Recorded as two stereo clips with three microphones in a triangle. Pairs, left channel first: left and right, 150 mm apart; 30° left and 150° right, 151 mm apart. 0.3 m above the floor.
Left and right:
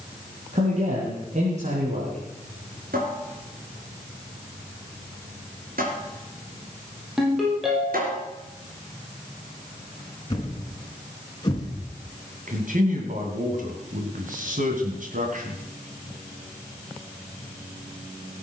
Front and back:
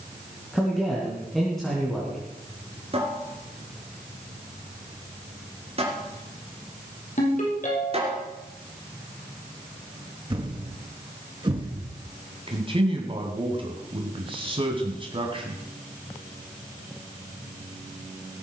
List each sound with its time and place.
0.5 s a man speaking: 60° right, 3 m
2.9 s a cupboard door: 100° right, 3 m
7.2 s a ringtone: straight ahead, 4.5 m
10.3 s a thud: 150° left, 1.8 m
12.5 s a man speaking: 100° right, 2 m